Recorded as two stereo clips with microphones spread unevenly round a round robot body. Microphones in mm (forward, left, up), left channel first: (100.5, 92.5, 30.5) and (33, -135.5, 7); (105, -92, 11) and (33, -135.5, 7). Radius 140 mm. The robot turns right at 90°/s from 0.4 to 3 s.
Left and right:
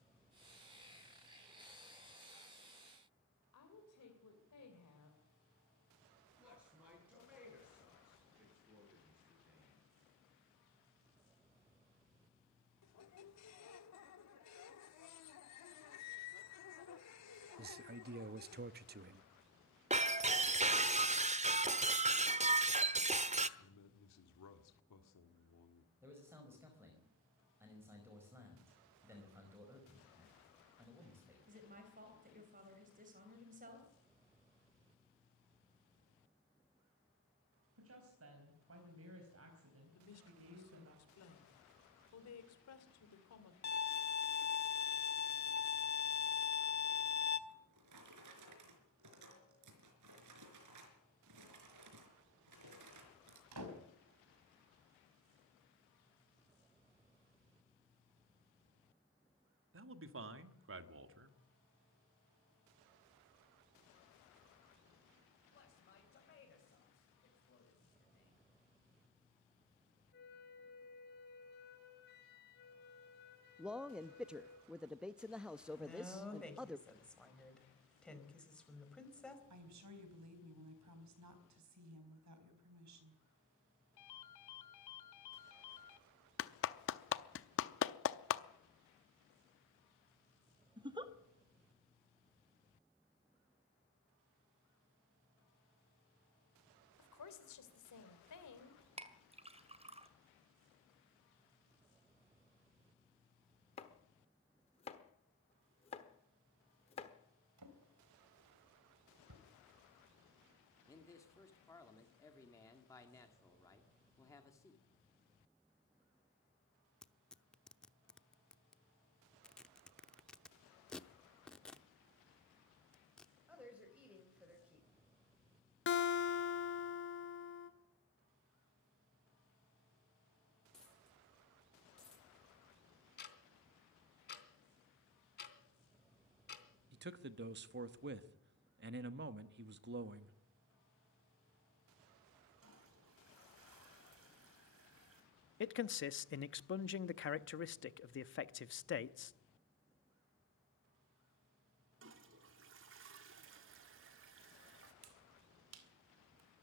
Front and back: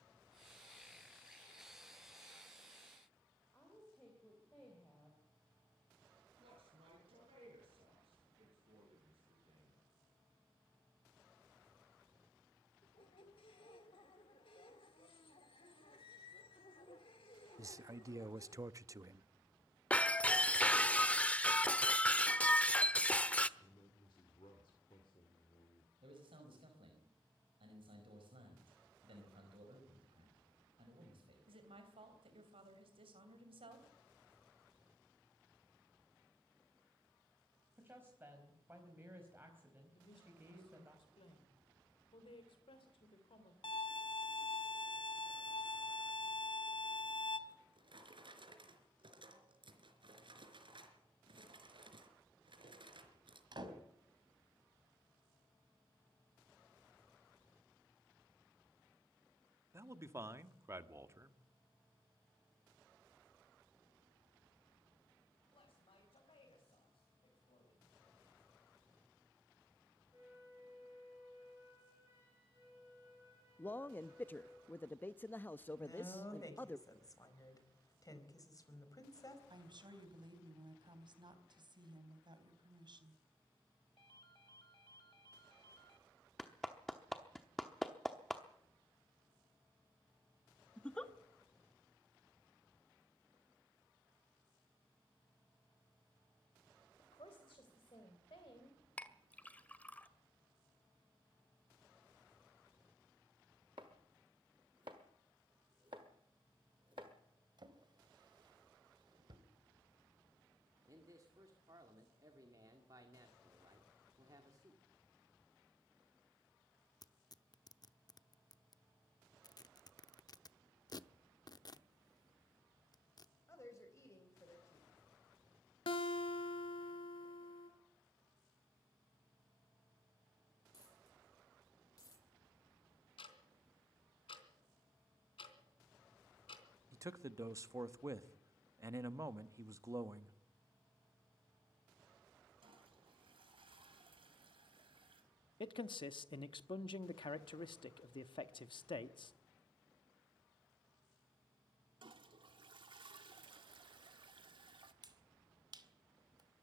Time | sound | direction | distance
3.5 | a woman speaking | 115° left | 3 m
6.4 | a man speaking | 165° left | 9.5 m
12.8 | a squeak | 70° left | 1.6 m
17.6 | a man speaking | 120° right | 0.7 m
19.9 | breaking glass | 45° right | 1.1 m
23.6 | a man speaking | 85° left | 1.9 m
26.0 | a man speaking | 170° left | 4.5 m
31.5 | a woman speaking | 170° right | 3 m
37.8 | a woman speaking | 85° right | 4 m
40.0 | a woman speaking | 60° left | 3 m
43.6 | a violin | 25° left | 1.4 m
47.5 | a drawer | 130° right | 4 m
53.5 | a door slam | 120° right | 4.5 m
59.7 | a man speaking | 95° right | 1.5 m
65.5 | a man speaking | 30° left | 4.5 m
70.1 | a flute | 130° left | 4 m
73.6 | a man speaking | 30° right | 0.6 m
75.8 | a woman speaking | 15° right | 5 m
79.5 | a woman speaking | 120° right | 4 m
84.0 | a ringtone | 105° left | 1.4 m
86.4 | a clap | 120° left | 0.7 m
90.8 | a giggle | 45° right | 1.6 m
97.0 | a woman speaking | 90° left | 2.5 m
99.0 | a clink | 40° right | 1.8 m
103.8 | chopping | 145° left | 1.1 m
107.6 | a drawer | 120° right | 2.5 m
110.9 | a man speaking | 155° left | 1.8 m
117.0 | tearing paper | 15° right | 0.8 m
123.5 | a woman speaking | 25° right | 3.5 m
125.9 | a guitar | 35° left | 1.9 m
130.7 | a dropped coin | 15° right | 9.5 m
133.2 | ticking | 25° left | 3 m
136.9 | a man speaking | 115° right | 1.0 m
142.6 | a toilet flushing | 150° right | 4 m
145.6 | a man speaking | 35° left | 0.9 m
152.0 | a toilet flushing | 145° right | 1.5 m
155.0 | a finger snap | 120° right | 2 m